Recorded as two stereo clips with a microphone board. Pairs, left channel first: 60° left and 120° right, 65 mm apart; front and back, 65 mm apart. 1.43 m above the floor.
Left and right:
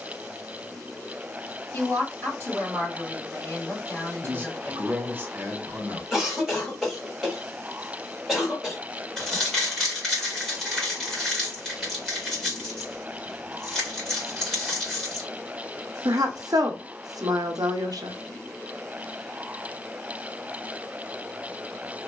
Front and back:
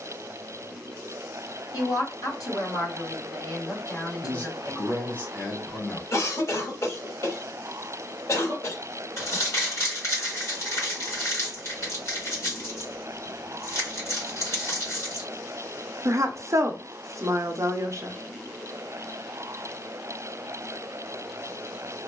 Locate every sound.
1.7 s a woman speaking: straight ahead, 2.0 m
4.2 s a man speaking: 65° right, 1.1 m
6.1 s a cough: 30° right, 1.9 m
9.2 s crumpling: 20° right, 1.7 m
16.1 s a woman speaking: 140° right, 0.6 m